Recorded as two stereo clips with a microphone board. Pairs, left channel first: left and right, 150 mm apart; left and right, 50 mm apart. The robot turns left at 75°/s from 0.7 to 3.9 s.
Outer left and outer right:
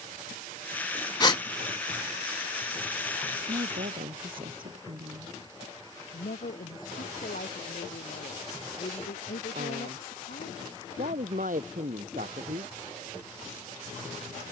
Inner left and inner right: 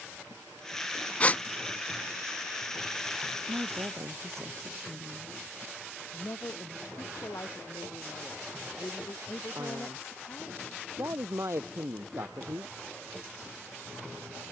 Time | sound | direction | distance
1.2 | a gasp | 30° left (ahead or behind) | ?
3.5 | a woman speaking | 55° right | ?
6.1 | a woman speaking | 75° left (ahead or behind) | ?
9.6 | a man speaking | 65° right (ahead or behind) | ?